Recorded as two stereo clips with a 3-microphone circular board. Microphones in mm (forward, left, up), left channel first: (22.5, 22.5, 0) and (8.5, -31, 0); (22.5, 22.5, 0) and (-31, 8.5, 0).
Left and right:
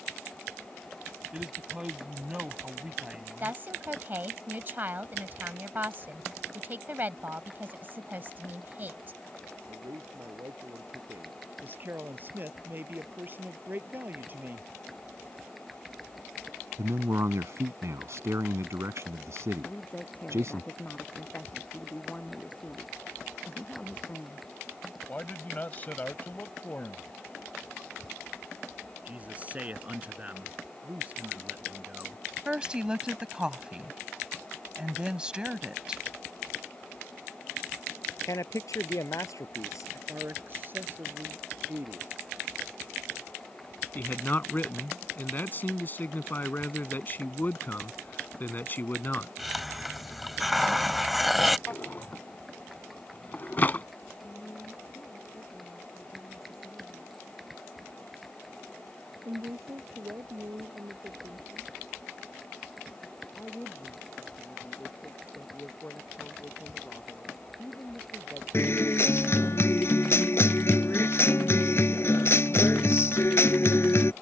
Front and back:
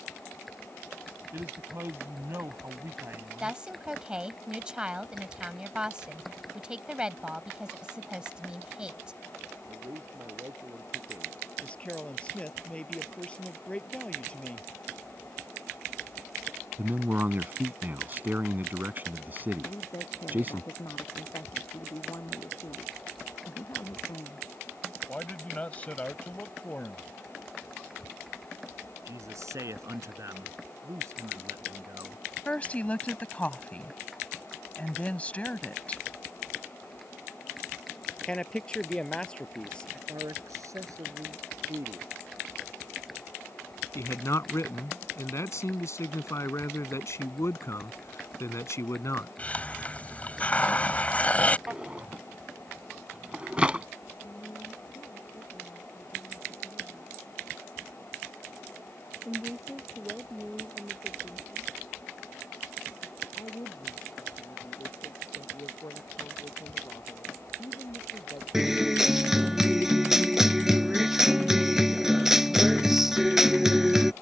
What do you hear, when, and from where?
1.3 s a man speaking: 175° right
3.4 s a woman speaking: 105° right
9.6 s a man speaking: 135° right
11.6 s a man speaking: 55° right
16.8 s a man speaking: 120° right
19.6 s a woman speaking: 10° left
25.1 s a man speaking: 50° left
29.1 s a man speaking: 165° right
32.5 s a woman speaking: 40° right
38.3 s a man speaking: 90° left
40.1 s a man speaking: 155° right
44.0 s a man speaking: 25° left
49.4 s a hiss: 20° right
51.7 s a drawer: 125° left
54.2 s a woman speaking: 35° left
59.2 s a woman speaking: 75° right
63.4 s a woman speaking: 10° left
68.5 s a guitar: 110° left